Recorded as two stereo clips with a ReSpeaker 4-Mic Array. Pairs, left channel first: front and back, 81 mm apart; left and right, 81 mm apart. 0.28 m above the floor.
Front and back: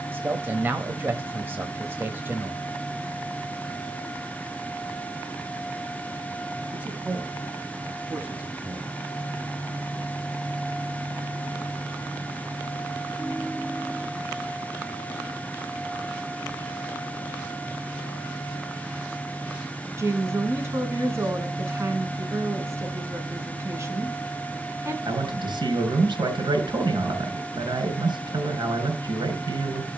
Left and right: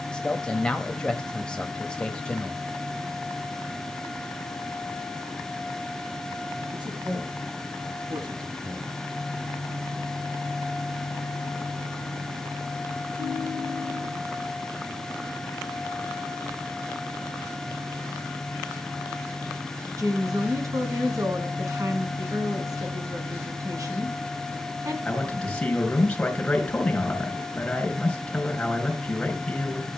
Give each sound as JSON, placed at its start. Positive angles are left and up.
{"t": 0.1, "sound": "a man speaking", "azimuth_deg": 160, "distance_m": 1.0}
{"t": 6.7, "sound": "a man speaking", "azimuth_deg": -110, "distance_m": 2.5}
{"t": 13.2, "sound": "a ringtone", "azimuth_deg": -90, "distance_m": 9.5}
{"t": 20.0, "sound": "a woman speaking", "azimuth_deg": -130, "distance_m": 2.5}
{"t": 25.1, "sound": "a man speaking", "azimuth_deg": 170, "distance_m": 4.0}